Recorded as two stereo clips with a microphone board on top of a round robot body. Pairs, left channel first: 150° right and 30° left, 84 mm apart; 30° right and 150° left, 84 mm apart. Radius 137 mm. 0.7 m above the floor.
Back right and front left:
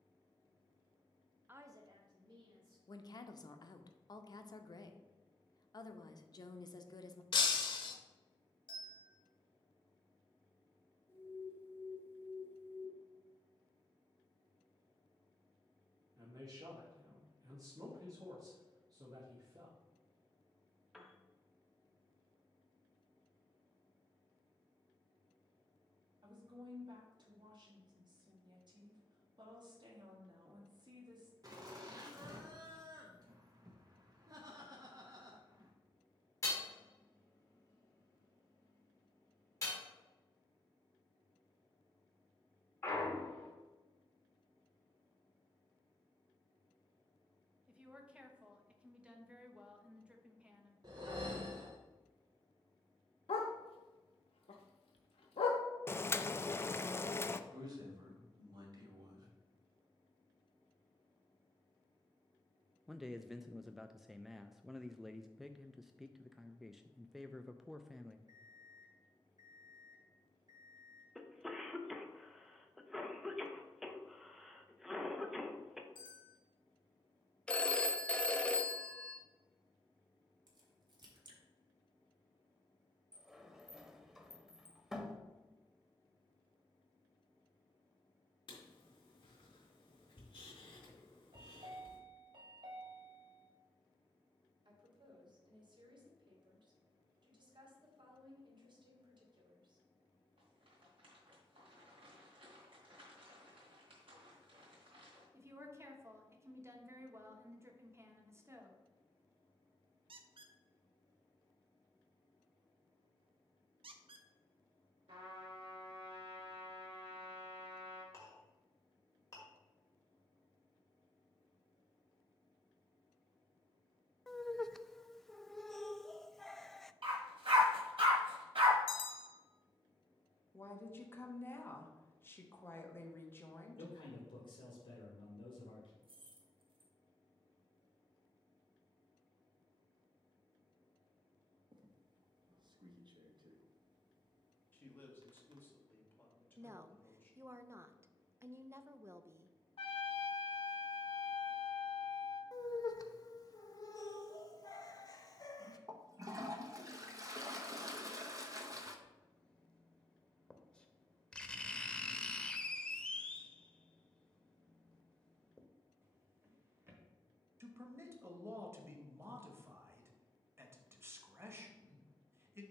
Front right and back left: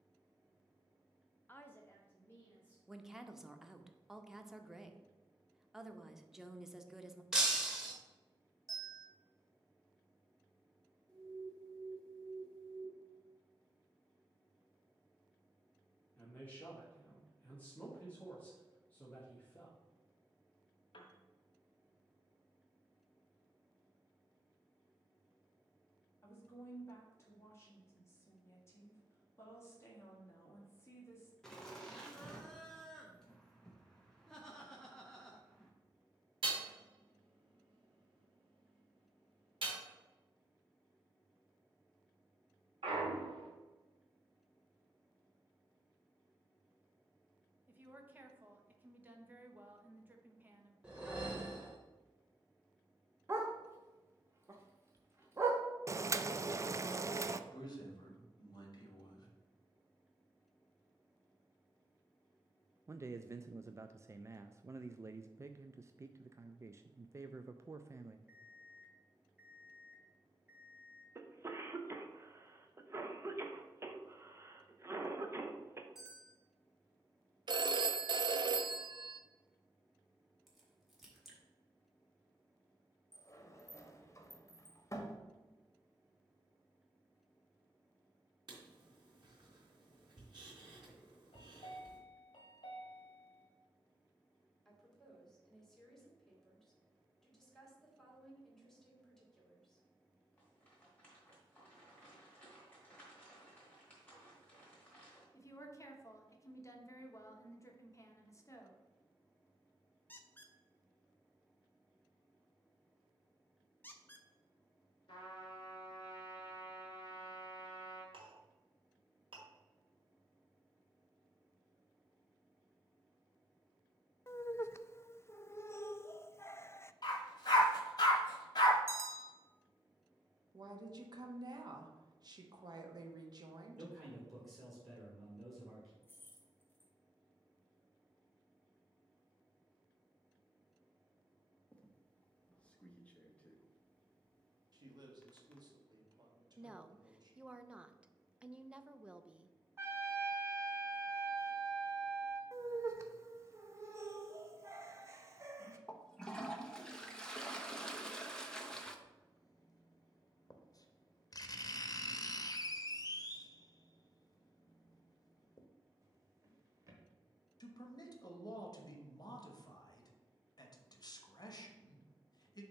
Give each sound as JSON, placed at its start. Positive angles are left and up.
{"t": 1.5, "sound": "a woman speaking", "azimuth_deg": 0, "distance_m": 0.7}
{"t": 2.9, "sound": "a woman speaking", "azimuth_deg": -125, "distance_m": 0.9}
{"t": 7.3, "sound": "breaking glass", "azimuth_deg": -125, "distance_m": 1.0}
{"t": 8.7, "sound": "a bell", "azimuth_deg": -160, "distance_m": 2.0}
{"t": 11.1, "sound": "an alarm", "azimuth_deg": -105, "distance_m": 1.5}
{"t": 16.2, "sound": "a man speaking", "azimuth_deg": 30, "distance_m": 1.5}
{"t": 20.9, "sound": "a piano", "azimuth_deg": -55, "distance_m": 0.5}
{"t": 26.2, "sound": "a woman speaking", "azimuth_deg": 20, "distance_m": 1.7}
{"t": 31.4, "sound": "laughter", "azimuth_deg": 50, "distance_m": 1.0}
{"t": 36.4, "sound": "hammering", "azimuth_deg": 155, "distance_m": 2.5}
{"t": 42.8, "sound": "a clunk", "azimuth_deg": 145, "distance_m": 1.9}
{"t": 47.7, "sound": "a woman speaking", "azimuth_deg": 95, "distance_m": 1.2}
{"t": 50.8, "sound": "a whoosh", "azimuth_deg": 75, "distance_m": 0.6}
{"t": 53.3, "sound": "a dog barking", "azimuth_deg": -150, "distance_m": 0.7}
{"t": 55.9, "sound": "boiling", "azimuth_deg": 170, "distance_m": 0.6}
{"t": 57.5, "sound": "a man speaking", "azimuth_deg": 5, "distance_m": 2.5}
{"t": 62.9, "sound": "a man speaking", "azimuth_deg": 115, "distance_m": 0.5}
{"t": 68.3, "sound": "an alarm clock", "azimuth_deg": 70, "distance_m": 1.9}
{"t": 71.2, "sound": "a cough", "azimuth_deg": 115, "distance_m": 1.2}
{"t": 76.0, "sound": "a bell", "azimuth_deg": -125, "distance_m": 0.5}
{"t": 77.5, "sound": "a phone ringing", "azimuth_deg": 135, "distance_m": 0.7}
{"t": 80.5, "sound": "a crack", "azimuth_deg": 60, "distance_m": 1.7}
{"t": 83.1, "sound": "a sliding door", "azimuth_deg": -50, "distance_m": 1.3}
{"t": 88.5, "sound": "writing", "azimuth_deg": -175, "distance_m": 3.0}
{"t": 91.3, "sound": "a chime", "azimuth_deg": 5, "distance_m": 2.0}
{"t": 94.7, "sound": "a woman speaking", "azimuth_deg": 55, "distance_m": 2.5}
{"t": 100.4, "sound": "a rattle", "azimuth_deg": 40, "distance_m": 2.5}
{"t": 105.3, "sound": "a woman speaking", "azimuth_deg": -5, "distance_m": 1.2}
{"t": 110.1, "sound": "a squeak", "azimuth_deg": 40, "distance_m": 0.6}
{"t": 115.1, "sound": "a trumpet", "azimuth_deg": 10, "distance_m": 1.9}
{"t": 118.1, "sound": "a clink", "azimuth_deg": 155, "distance_m": 1.7}
{"t": 124.3, "sound": "laughter", "azimuth_deg": -65, "distance_m": 0.5}
{"t": 127.0, "sound": "a dog barking", "azimuth_deg": 10, "distance_m": 1.4}
{"t": 128.9, "sound": "a bell", "azimuth_deg": -150, "distance_m": 0.7}
{"t": 130.5, "sound": "a woman speaking", "azimuth_deg": 150, "distance_m": 1.3}
{"t": 133.8, "sound": "a man speaking", "azimuth_deg": -160, "distance_m": 1.9}
{"t": 136.0, "sound": "keys jangling", "azimuth_deg": 35, "distance_m": 1.1}
{"t": 141.7, "sound": "a squeak", "azimuth_deg": 40, "distance_m": 1.0}
{"t": 144.7, "sound": "a man speaking", "azimuth_deg": 145, "distance_m": 1.9}
{"t": 146.6, "sound": "a woman speaking", "azimuth_deg": 75, "distance_m": 0.6}
{"t": 149.8, "sound": "a trumpet", "azimuth_deg": -150, "distance_m": 0.8}
{"t": 152.5, "sound": "laughter", "azimuth_deg": -170, "distance_m": 1.1}
{"t": 155.9, "sound": "a toilet flushing", "azimuth_deg": 45, "distance_m": 1.0}
{"t": 159.1, "sound": "writing", "azimuth_deg": -70, "distance_m": 0.8}
{"t": 166.0, "sound": "a drawer", "azimuth_deg": 95, "distance_m": 1.2}
{"t": 167.6, "sound": "a man speaking", "azimuth_deg": -20, "distance_m": 1.4}